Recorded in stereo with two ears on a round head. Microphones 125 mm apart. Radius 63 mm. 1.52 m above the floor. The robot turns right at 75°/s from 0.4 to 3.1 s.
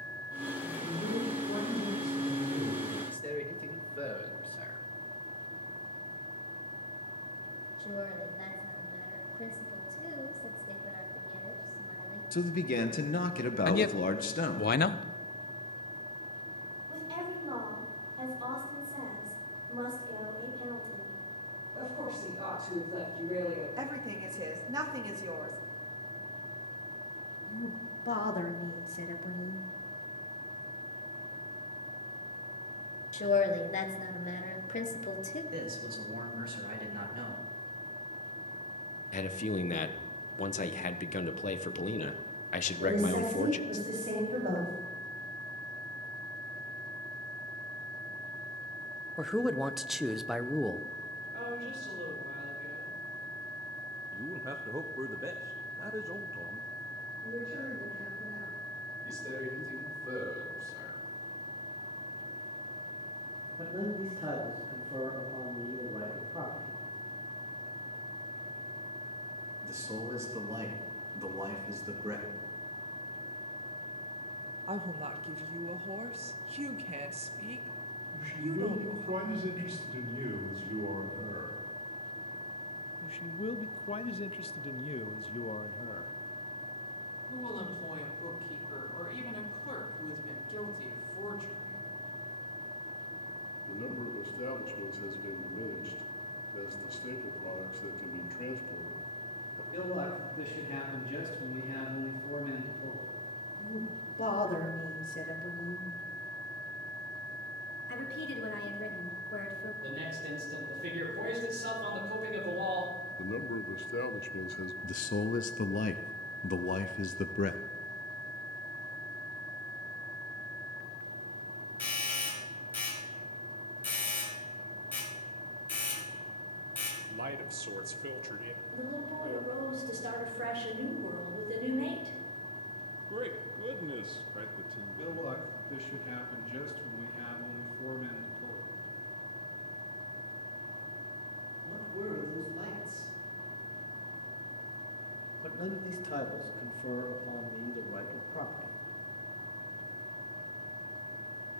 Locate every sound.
0.6 s a man speaking: 40° left, 6.5 m; by 3.0 s 145° right, 6.5 m
3.0 s a man speaking: 15° left (ahead or behind), 1.7 m
7.8 s a woman speaking: 30° left (ahead or behind), 1.9 m
12.3 s a man speaking: 70° left (ahead or behind), 0.9 m
13.7 s a man speaking: 65° left (ahead or behind), 0.6 m
16.9 s a woman speaking: 35° right (ahead or behind), 5.5 m
21.8 s a woman speaking: 30° right (ahead or behind), 7.5 m
23.8 s a woman speaking: 25° right (ahead or behind), 2 m
27.5 s a woman speaking: 90° left, 1.6 m
33.1 s a woman speaking: 60° left (ahead or behind), 1.4 m
35.5 s a man speaking: 75° right (ahead or behind), 3 m
39.1 s a man speaking: 50° left (ahead or behind), 0.9 m
42.8 s a woman speaking: 65° right (ahead or behind), 6 m
49.2 s a man speaking: centre (ahead or behind), 0.7 m
51.3 s a woman speaking: 75° right (ahead or behind), 6 m
54.1 s a man speaking: 20° right (ahead or behind), 0.7 m
57.2 s a woman speaking: 60° right (ahead or behind), 5.5 m
59.0 s a man speaking: 25° right (ahead or behind), 6.5 m
63.6 s a man speaking: 20° right (ahead or behind), 3.5 m
69.6 s a man speaking: 20° right (ahead or behind), 2.5 m
74.7 s a woman speaking: 45° right (ahead or behind), 1.0 m
78.1 s a man speaking: 80° right, 4.5 m
83.0 s a man speaking: 45° left (ahead or behind), 0.5 m
87.3 s a woman speaking: 40° left (ahead or behind), 4 m
93.7 s a man speaking: 70° left (ahead or behind), 2.5 m
99.7 s a man speaking: 65° left (ahead or behind), 2.5 m
103.6 s a woman speaking: 60° left (ahead or behind), 3 m
107.9 s a woman speaking: 85° left, 2.5 m
109.8 s a man speaking: 85° right, 4.5 m
113.2 s a man speaking: 85° left, 0.8 m
114.8 s a man speaking: 60° left (ahead or behind), 0.5 m
121.8 s a doorbell: 15° left (ahead or behind), 7.5 m
127.1 s a man speaking: 75° right (ahead or behind), 0.9 m
128.7 s a woman speaking: 75° right (ahead or behind), 5.5 m
133.1 s a man speaking: 35° right (ahead or behind), 0.8 m
135.0 s a man speaking: 45° left (ahead or behind), 2.5 m
141.7 s a man speaking: 70° right (ahead or behind), 3.5 m
145.4 s a man speaking: 60° left (ahead or behind), 2.0 m